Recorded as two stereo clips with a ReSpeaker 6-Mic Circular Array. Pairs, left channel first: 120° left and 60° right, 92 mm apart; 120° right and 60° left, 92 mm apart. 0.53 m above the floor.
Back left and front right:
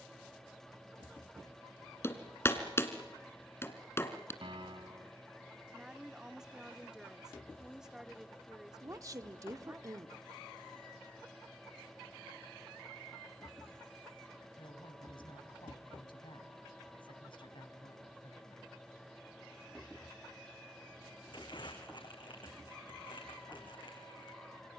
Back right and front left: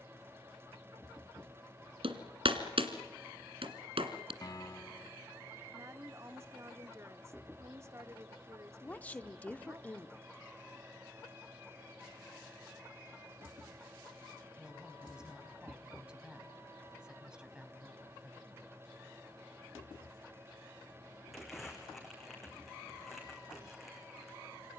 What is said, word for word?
Maddened almost beyond endurance, Tony started a furious. What should he do for Amy? Your husband is not quite ready to go, said Mister Van Halen faintly.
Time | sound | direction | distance
2.0 | hammering | 55° left | 2 m
4.4 | a piano | 75° right | 1.4 m
5.7 | a woman speaking | 20° left | 0.8 m
8.8 | a woman speaking | 55° right | 1.0 m
14.6 | a woman speaking | 140° left | 3.5 m
21.3 | crumpling | 145° left | 5.5 m